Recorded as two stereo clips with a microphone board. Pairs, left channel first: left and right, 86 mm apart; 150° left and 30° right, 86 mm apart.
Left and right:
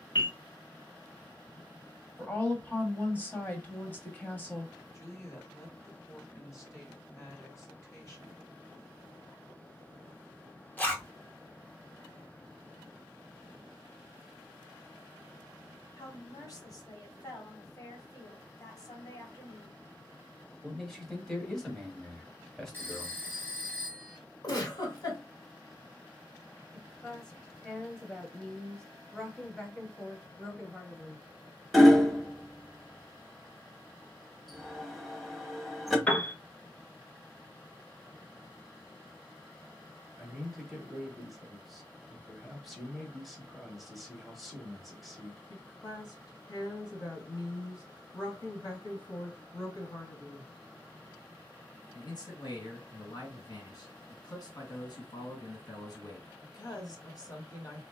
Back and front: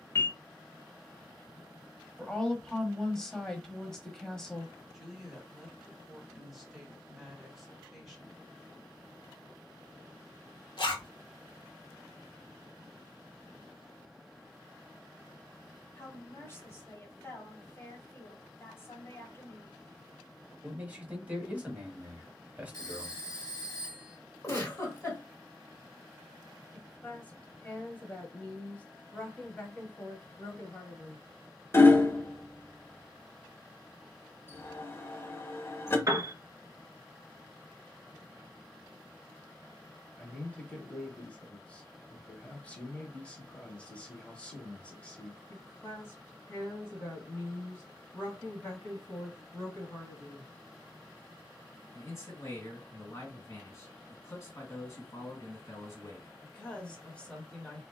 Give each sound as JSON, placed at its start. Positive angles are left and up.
{"t": 0.1, "sound": "a bell", "azimuth_deg": 100, "distance_m": 1.7}
{"t": 2.2, "sound": "a woman speaking", "azimuth_deg": 85, "distance_m": 0.9}
{"t": 4.9, "sound": "a woman speaking", "azimuth_deg": 55, "distance_m": 1.7}
{"t": 10.8, "sound": "a zipper", "azimuth_deg": 160, "distance_m": 1.0}
{"t": 16.0, "sound": "a woman speaking", "azimuth_deg": 105, "distance_m": 1.9}
{"t": 20.6, "sound": "a man speaking", "azimuth_deg": 15, "distance_m": 1.2}
{"t": 22.7, "sound": "a phone ringing", "azimuth_deg": 150, "distance_m": 1.2}
{"t": 24.4, "sound": "a giggle", "azimuth_deg": 100, "distance_m": 1.7}
{"t": 26.7, "sound": "a woman speaking", "azimuth_deg": 150, "distance_m": 0.9}
{"t": 31.7, "sound": "hammering", "azimuth_deg": 180, "distance_m": 0.7}
{"t": 36.1, "sound": "a piano", "azimuth_deg": 20, "distance_m": 0.8}
{"t": 40.2, "sound": "a man speaking", "azimuth_deg": -175, "distance_m": 0.9}
{"t": 45.5, "sound": "a woman speaking", "azimuth_deg": 100, "distance_m": 2.0}
{"t": 51.9, "sound": "a man speaking", "azimuth_deg": 105, "distance_m": 1.9}
{"t": 56.4, "sound": "a woman speaking", "azimuth_deg": 80, "distance_m": 1.3}